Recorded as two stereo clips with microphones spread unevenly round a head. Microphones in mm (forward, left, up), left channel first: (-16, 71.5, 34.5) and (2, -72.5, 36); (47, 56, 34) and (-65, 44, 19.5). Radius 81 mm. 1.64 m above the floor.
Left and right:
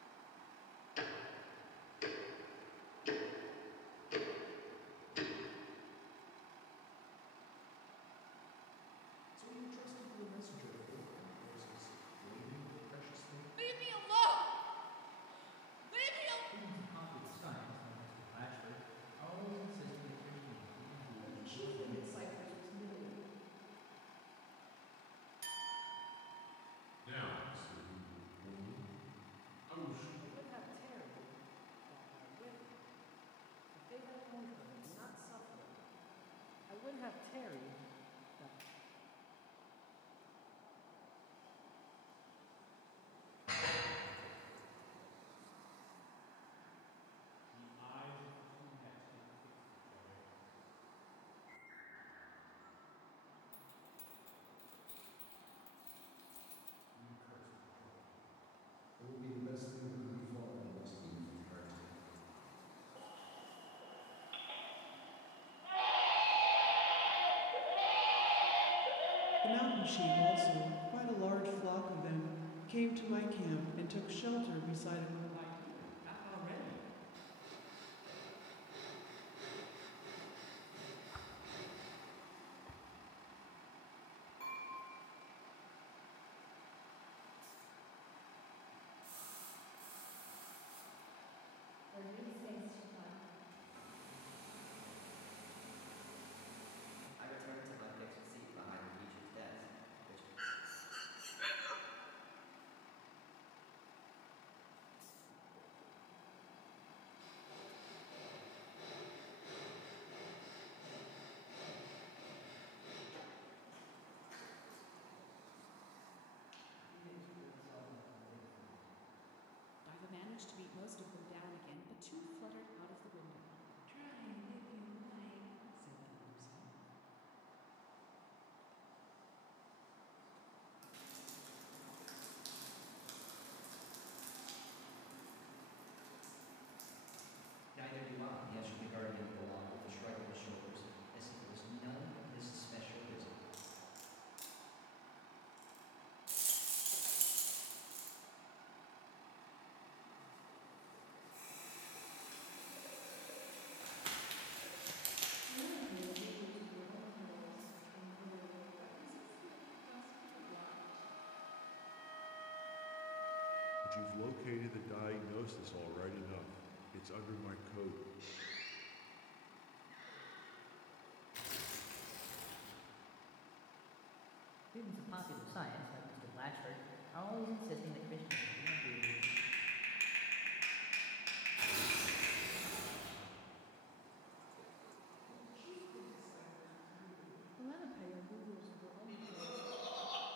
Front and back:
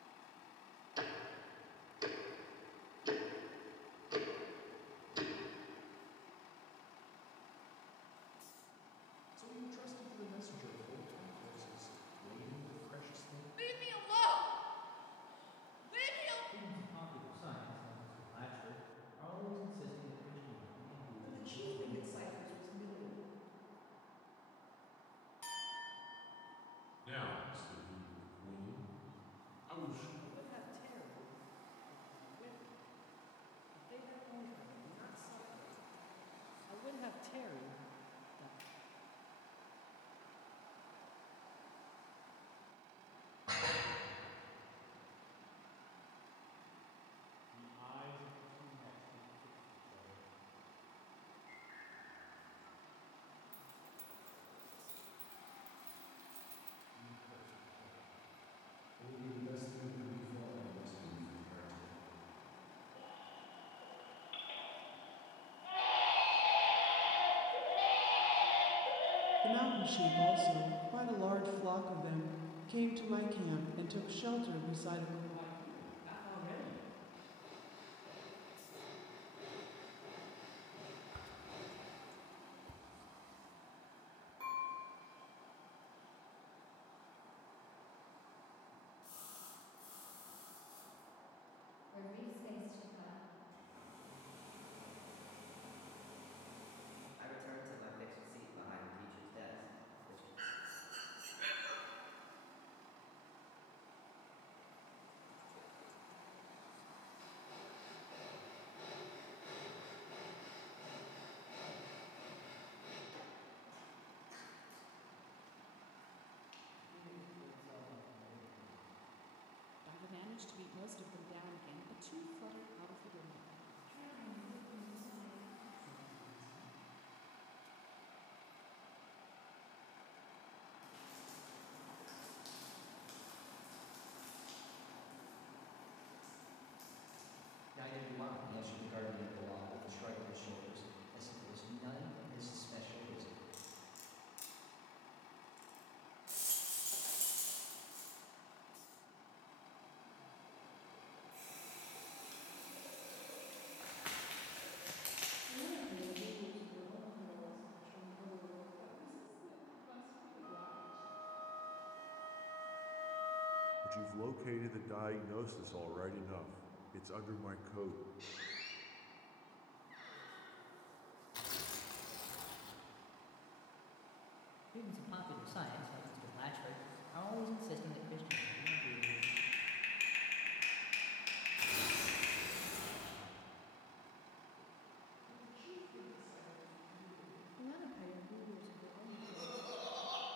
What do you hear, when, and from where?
1.0 s ticking: 130° left, 0.8 m
9.4 s a man speaking: 65° left, 1.4 m
13.6 s a shout: 30° right, 0.5 m
16.5 s a man speaking: 70° right, 1.1 m
21.2 s a woman speaking: straight ahead, 3 m
25.4 s a clink: 65° right, 1.5 m
27.0 s a man speaking: 95° left, 3 m
30.2 s a man speaking: 5° right, 1.1 m
36.7 s a man speaking: 20° left, 0.5 m
38.6 s a finger snap: straight ahead, 3 m
43.5 s dishes clattering: 135° left, 1.9 m
47.5 s a man speaking: 130° left, 1.0 m
51.5 s a bird: straight ahead, 3 m
53.5 s keys jangling: 145° left, 0.6 m
57.0 s a man speaking: 115° right, 1.7 m
59.0 s a man speaking: 15° right, 2.5 m
63.0 s a baby crying: 10° right, 2.5 m
69.4 s a woman speaking: 140° left, 0.8 m
75.3 s a man speaking: 45° right, 1.4 m
77.1 s breathing: 90° right, 0.8 m
81.1 s a whoosh: straight behind, 0.5 m
84.4 s dishes clattering: 145° left, 3 m
89.0 s a splash: 35° right, 1.2 m
91.9 s a woman speaking: 20° right, 2 m
93.5 s a hair dryer: 100° right, 1.0 m
97.2 s a man speaking: 130° right, 1.7 m
100.4 s breathing: 175° right, 0.7 m
107.2 s breathing: 80° left, 1.9 m
113.1 s footsteps: 140° left, 2.5 m; by 116.6 s 65° left, 2 m
116.8 s a man speaking: 115° left, 3.5 m
119.8 s a woman speaking: 150° left, 0.6 m
123.9 s a woman speaking: 120° right, 1.3 m
130.8 s dripping: 85° right, 1.0 m
137.8 s a man speaking: 130° left, 1.8 m
143.5 s cutlery clinking: 10° left, 0.7 m
146.3 s a rattle: 105° right, 0.9 m
151.3 s a running tap: 170° left, 1.6 m
153.8 s crumpling: 85° right, 0.8 m
155.5 s a woman speaking: 95° right, 2.5 m
158.8 s a woman speaking: 110° right, 1.4 m
160.4 s a flute: 70° left, 1.1 m
163.8 s a man speaking: 120° left, 0.5 m
168.2 s a squeak: 85° left, 2.0 m
171.3 s tearing paper: 55° left, 0.6 m
174.7 s a man speaking: 20° left, 0.8 m
178.3 s a clap: 10° right, 0.9 m
181.6 s tearing paper: 20° right, 1.7 m
185.3 s a woman speaking: 150° left, 2.5 m
187.6 s a woman speaking: straight ahead, 0.6 m
189.1 s laughter: 130° left, 2.5 m